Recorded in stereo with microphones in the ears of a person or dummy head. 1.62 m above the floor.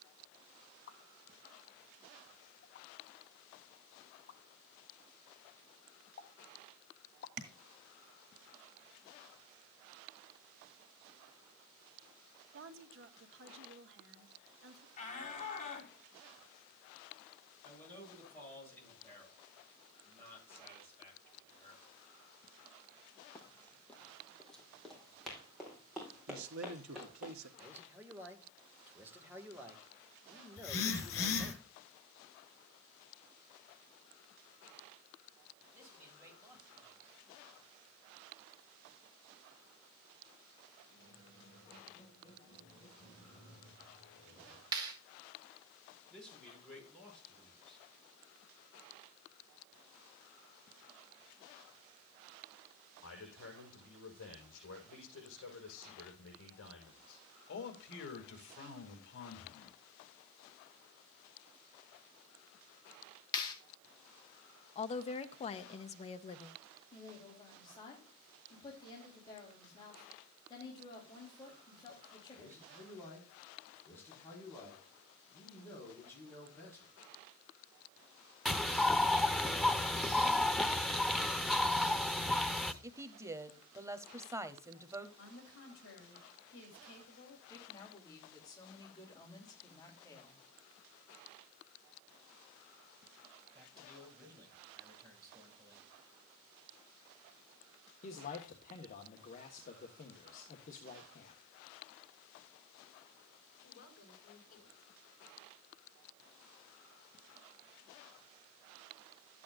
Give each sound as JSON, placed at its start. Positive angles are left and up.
{"t": 0.9, "sound": "a pop", "side_deg": 55, "distance_m": 1.1}
{"t": 7.4, "sound": "tapping", "side_deg": -50, "distance_m": 1.9}
{"t": 12.5, "sound": "a woman speaking", "side_deg": -70, "distance_m": 1.3}
{"t": 15.0, "sound": "a shout", "side_deg": 40, "distance_m": 4.5}
{"t": 17.6, "sound": "a man speaking", "side_deg": 10, "distance_m": 8.5}
{"t": 23.4, "sound": "running footsteps", "side_deg": 5, "distance_m": 2.5}
{"t": 26.3, "sound": "a man speaking", "side_deg": -85, "distance_m": 1.0}
{"t": 27.6, "sound": "a man speaking", "side_deg": -10, "distance_m": 1.9}
{"t": 30.6, "sound": "a phone buzzing", "side_deg": 70, "distance_m": 5.0}
{"t": 35.7, "sound": "a man speaking", "side_deg": -15, "distance_m": 6.5}
{"t": 40.9, "sound": "a squeak", "side_deg": 20, "distance_m": 8.5}
{"t": 44.7, "sound": "a clap", "side_deg": -20, "distance_m": 3.0}
{"t": 46.1, "sound": "a man speaking", "side_deg": 5, "distance_m": 7.0}
{"t": 53.0, "sound": "a man speaking", "side_deg": 80, "distance_m": 6.0}
{"t": 57.5, "sound": "a man speaking", "side_deg": 70, "distance_m": 2.5}
{"t": 63.3, "sound": "a clap", "side_deg": 25, "distance_m": 2.0}
{"t": 64.8, "sound": "a woman speaking", "side_deg": 30, "distance_m": 0.8}
{"t": 66.9, "sound": "a woman speaking", "side_deg": 25, "distance_m": 3.5}
{"t": 72.3, "sound": "a man speaking", "side_deg": 15, "distance_m": 5.0}
{"t": 78.5, "sound": "a bird", "side_deg": -5, "distance_m": 0.6}
{"t": 82.8, "sound": "a woman speaking", "side_deg": -15, "distance_m": 0.8}
{"t": 85.2, "sound": "a woman speaking", "side_deg": 75, "distance_m": 3.0}
{"t": 87.5, "sound": "a woman speaking", "side_deg": 20, "distance_m": 3.0}
{"t": 93.5, "sound": "a man speaking", "side_deg": -25, "distance_m": 6.5}
{"t": 98.0, "sound": "a man speaking", "side_deg": 45, "distance_m": 1.4}
{"t": 103.6, "sound": "a woman speaking", "side_deg": 55, "distance_m": 6.5}